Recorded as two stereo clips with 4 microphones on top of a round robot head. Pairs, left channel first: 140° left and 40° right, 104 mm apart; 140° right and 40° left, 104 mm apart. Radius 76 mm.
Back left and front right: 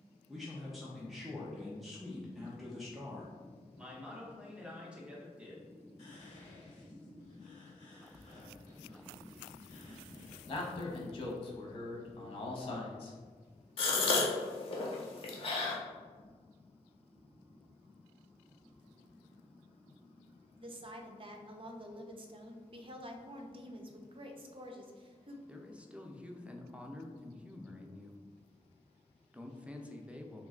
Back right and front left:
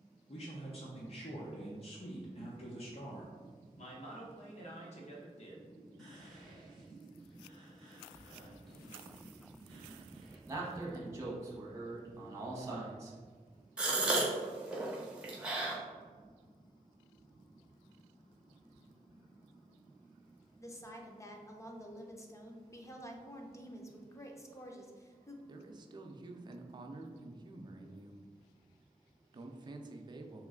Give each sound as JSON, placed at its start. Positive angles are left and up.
{"t": 0.3, "sound": "a man speaking", "azimuth_deg": -130, "distance_m": 0.6}
{"t": 3.8, "sound": "a man speaking", "azimuth_deg": -120, "distance_m": 0.9}
{"t": 6.0, "sound": "whispering", "azimuth_deg": 135, "distance_m": 1.1}
{"t": 10.5, "sound": "a man speaking", "azimuth_deg": 105, "distance_m": 0.9}
{"t": 13.8, "sound": "a gasp", "azimuth_deg": 120, "distance_m": 0.9}
{"t": 20.6, "sound": "a woman speaking", "azimuth_deg": -75, "distance_m": 0.5}
{"t": 25.5, "sound": "a man speaking", "azimuth_deg": 30, "distance_m": 0.5}